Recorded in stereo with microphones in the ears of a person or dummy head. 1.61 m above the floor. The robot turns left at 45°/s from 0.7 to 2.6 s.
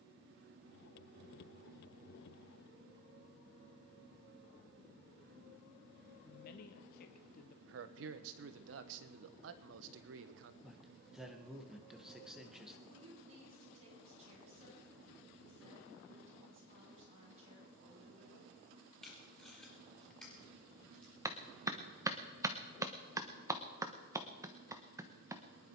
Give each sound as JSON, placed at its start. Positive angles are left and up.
{"t": 6.2, "sound": "a woman speaking", "side_deg": 55, "distance_m": 0.8}
{"t": 7.7, "sound": "a man speaking", "side_deg": -80, "distance_m": 1.1}
{"t": 10.6, "sound": "a man speaking", "side_deg": 0, "distance_m": 1.7}
{"t": 12.9, "sound": "a woman speaking", "side_deg": -35, "distance_m": 9.0}
{"t": 19.0, "sound": "tape being pulled", "side_deg": 5, "distance_m": 4.0}
{"t": 21.2, "sound": "a clap", "side_deg": -20, "distance_m": 1.1}